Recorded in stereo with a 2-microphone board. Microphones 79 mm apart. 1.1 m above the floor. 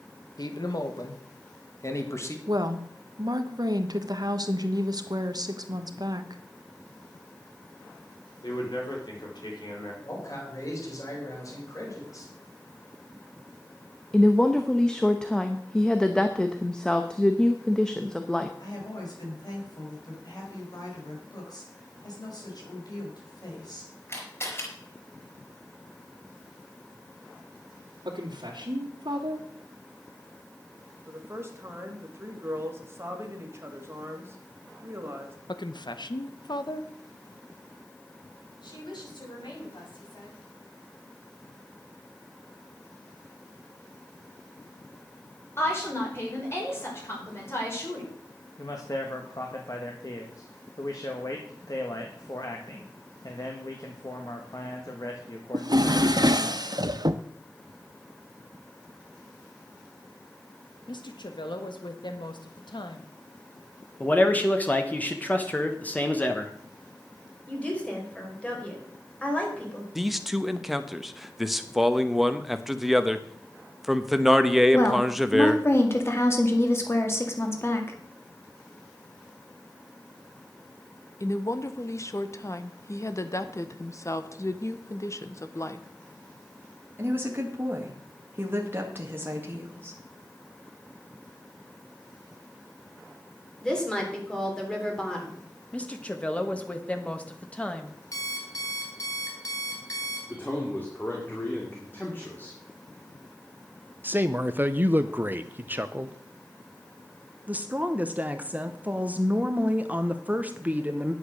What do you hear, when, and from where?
0.4 s a man speaking: 60° left (ahead or behind), 1.4 m; by 2.4 s 35° left (ahead or behind), 1.9 m
2.5 s a woman speaking: 55° right (ahead or behind), 1.3 m
8.4 s a man speaking: 65° left (ahead or behind), 4 m
10.0 s a man speaking: 45° left (ahead or behind), 4 m
14.1 s a woman speaking: 10° left (ahead or behind), 0.8 m
18.6 s a woman speaking: 55° left (ahead or behind), 5 m
24.1 s a camera shutter: 35° left (ahead or behind), 5 m
28.1 s a woman speaking: 75° right (ahead or behind), 2.5 m
31.1 s a woman speaking: 30° right (ahead or behind), 2.5 m
35.5 s a woman speaking: 70° left (ahead or behind), 1.0 m
38.6 s a woman speaking: 70° left (ahead or behind), 7 m
45.6 s a woman speaking: 35° left (ahead or behind), 5.5 m
48.6 s a man speaking: 50° left (ahead or behind), 1.5 m
55.5 s a drawer: 60° right (ahead or behind), 0.7 m
60.9 s a woman speaking: 80° left, 1.4 m
64.0 s a man speaking: 20° left (ahead or behind), 1.2 m
67.5 s a woman speaking: 15° left (ahead or behind), 4 m
70.0 s a man speaking: 5° right (ahead or behind), 1.0 m
74.7 s a woman speaking: 35° left (ahead or behind), 2 m
81.2 s a woman speaking: 40° left (ahead or behind), 1.0 m
87.0 s a woman speaking: 30° right (ahead or behind), 2 m
93.6 s a woman speaking: 10° left (ahead or behind), 3.5 m
95.7 s a woman speaking: 15° left (ahead or behind), 1.5 m
98.1 s an alarm clock: 45° left (ahead or behind), 3 m
100.3 s a man speaking: 25° left (ahead or behind), 2.5 m
104.0 s a man speaking: 25° right (ahead or behind), 0.5 m
107.5 s a woman speaking: 20° right (ahead or behind), 0.9 m